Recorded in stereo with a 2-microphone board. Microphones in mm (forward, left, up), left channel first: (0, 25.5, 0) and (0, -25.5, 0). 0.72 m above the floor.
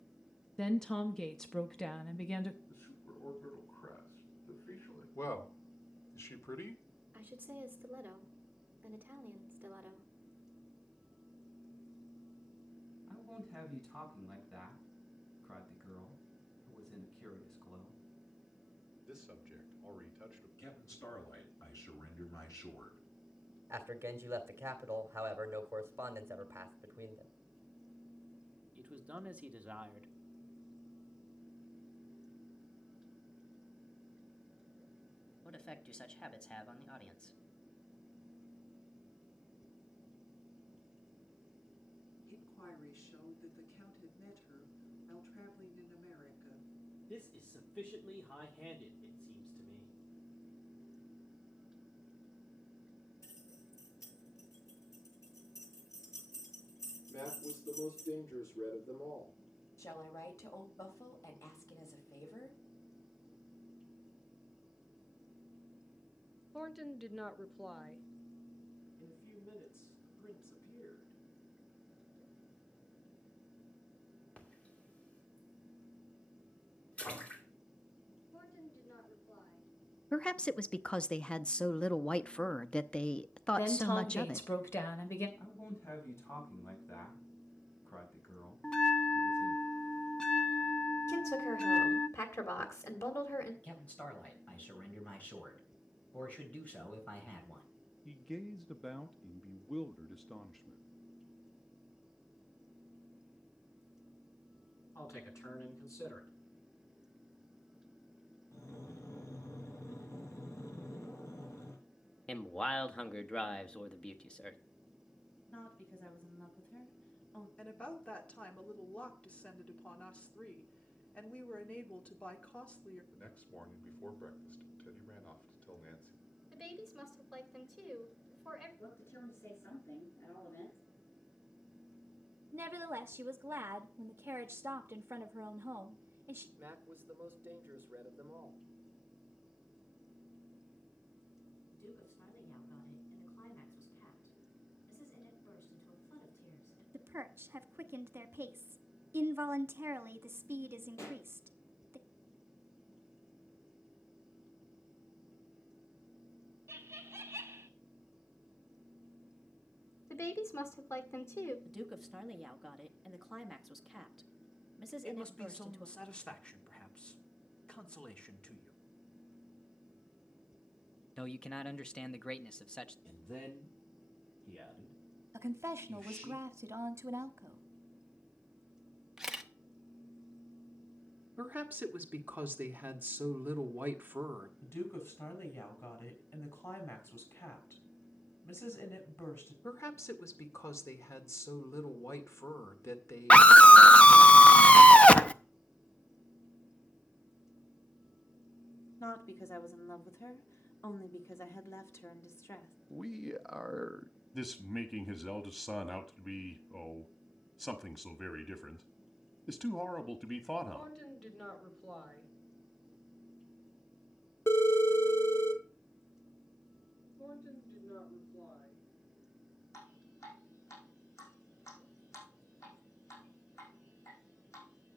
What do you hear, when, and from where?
0.6 s a woman speaking: 10° left (ahead or behind), 0.8 m
2.7 s a man speaking: 60° left (ahead or behind), 5 m
5.2 s a man speaking: 65° left (ahead or behind), 1.9 m
7.1 s a woman speaking: 35° right (ahead or behind), 2.5 m
13.1 s a man speaking: 5° left (ahead or behind), 4.5 m
19.0 s a man speaking: 10° right (ahead or behind), 3 m
20.6 s a man speaking: 80° left, 9 m
23.7 s a man speaking: 50° right (ahead or behind), 2 m
28.8 s a man speaking: 25° right (ahead or behind), 1.2 m
35.5 s a man speaking: 20° left (ahead or behind), 1.3 m
42.3 s a woman speaking: 80° left, 8.5 m
47.1 s a man speaking: 20° left (ahead or behind), 1.7 m
53.2 s keys jangling: 80° left, 9 m
57.1 s a man speaking: 85° left, 8.5 m
59.8 s a woman speaking: 80° left, 3 m
66.5 s a woman speaking: centre (ahead or behind), 0.8 m
69.0 s a woman speaking: 55° left (ahead or behind), 6.5 m
74.4 s a splash: 25° left (ahead or behind), 2.5 m
78.3 s a woman speaking: 85° left, 8 m
80.1 s a woman speaking: 20° left (ahead or behind), 0.5 m
83.6 s a woman speaking: 60° left (ahead or behind), 2.5 m
85.4 s a man speaking: 60° left (ahead or behind), 4.5 m
88.6 s a bell: 20° left (ahead or behind), 1.1 m
91.1 s a woman speaking: 65° left (ahead or behind), 2.5 m
93.6 s a man speaking: 30° left (ahead or behind), 3 m
98.0 s a man speaking: 5° left (ahead or behind), 0.7 m
105.0 s a man speaking: 80° left, 6 m
108.5 s breathing: 70° left (ahead or behind), 3 m
112.3 s a man speaking: 20° left (ahead or behind), 1.0 m
115.5 s a woman speaking: 30° left (ahead or behind), 4.5 m
117.6 s a woman speaking: 25° left (ahead or behind), 2.5 m
123.1 s a man speaking: 25° left (ahead or behind), 2.5 m
126.5 s a woman speaking: centre (ahead or behind), 3 m
128.8 s a woman speaking: 55° left (ahead or behind), 6.5 m
132.5 s a woman speaking: 50° right (ahead or behind), 0.8 m
136.6 s a man speaking: 40° right (ahead or behind), 1.8 m
141.7 s a woman speaking: 70° left (ahead or behind), 6 m
146.9 s a woman speaking: 50° right (ahead or behind), 0.9 m
151.0 s a pop: 65° left (ahead or behind), 5 m
156.7 s laughter: 60° right (ahead or behind), 1.9 m
160.1 s a woman speaking: 55° left (ahead or behind), 1.6 m
161.7 s a woman speaking: centre (ahead or behind), 1.4 m
165.0 s a man speaking: 20° left (ahead or behind), 1.6 m
171.2 s a man speaking: 20° left (ahead or behind), 0.6 m
173.1 s a man speaking: 15° left (ahead or behind), 1.6 m
175.3 s a woman speaking: 60° right (ahead or behind), 1.2 m
179.2 s a camera shutter: 5° right (ahead or behind), 0.9 m
181.4 s a woman speaking: 35° right (ahead or behind), 1.6 m
184.6 s a woman speaking: 60° left (ahead or behind), 4 m
189.6 s a woman speaking: 70° left (ahead or behind), 1.9 m
193.3 s a scream: 25° left (ahead or behind), 0.6 m
199.0 s a woman speaking: 65° left (ahead or behind), 1.6 m
202.9 s a man speaking: centre (ahead or behind), 0.8 m
204.3 s a man speaking: 10° left (ahead or behind), 1.0 m
210.7 s a woman speaking: 10° left (ahead or behind), 4 m
214.5 s a phone ringing: 55° left (ahead or behind), 0.7 m
217.2 s a woman speaking: 85° left, 8 m
219.7 s dripping: 80° left, 5.5 m